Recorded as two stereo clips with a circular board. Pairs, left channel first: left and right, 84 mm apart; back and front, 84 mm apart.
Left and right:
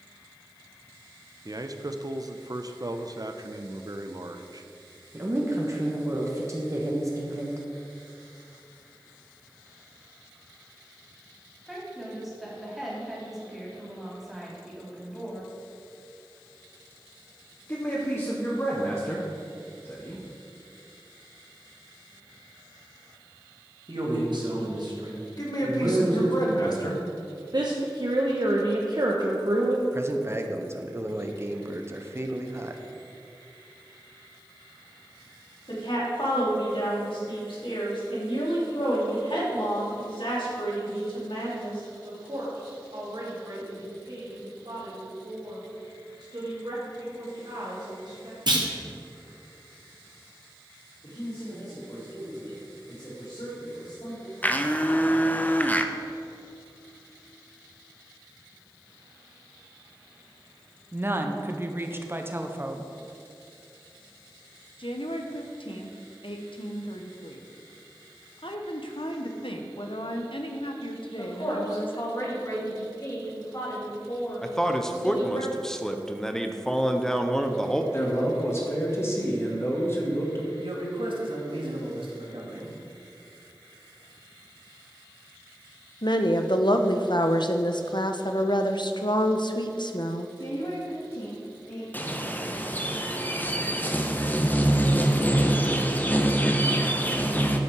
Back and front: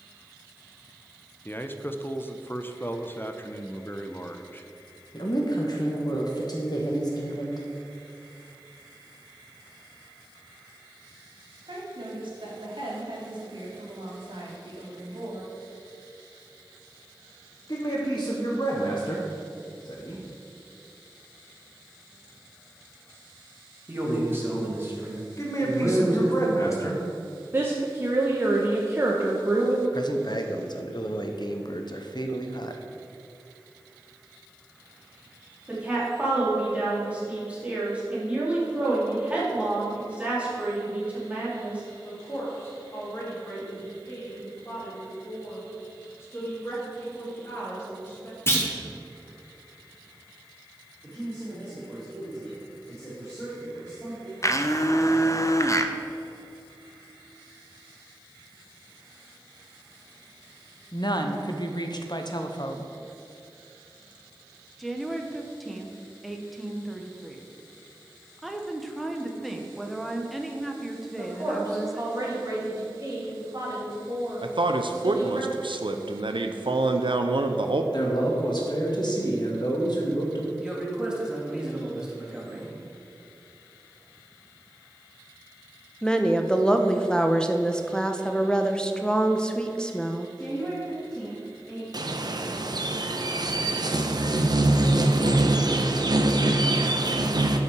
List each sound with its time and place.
1.4 s a man speaking: 120° right, 0.6 m
5.1 s a woman speaking: 145° right, 1.1 m
11.7 s a woman speaking: straight ahead, 3 m
17.7 s a man speaking: 145° left, 1.2 m
23.9 s a man speaking: 65° right, 2 m
25.4 s a man speaking: 130° left, 1.9 m
27.5 s a woman speaking: 60° right, 0.8 m
29.9 s a man speaking: 150° right, 0.8 m
35.7 s a woman speaking: 75° left, 3 m
42.0 s a woman speaking: 120° right, 3 m
48.5 s a clunk: 120° right, 1.4 m
51.0 s a man speaking: 105° left, 3.5 m
54.4 s a blender: 150° left, 0.5 m
60.9 s a woman speaking: 150° right, 0.8 m
64.8 s a woman speaking: 90° left, 1.0 m
71.2 s a woman speaking: 45° left, 3 m
74.4 s a man speaking: 5° left, 0.7 m
77.9 s a man speaking: 150° left, 1.9 m
80.6 s a man speaking: 80° right, 1.9 m
86.0 s a woman speaking: 100° left, 0.7 m
90.4 s a woman speaking: 100° left, 2 m
91.9 s a bird: 25° left, 0.7 m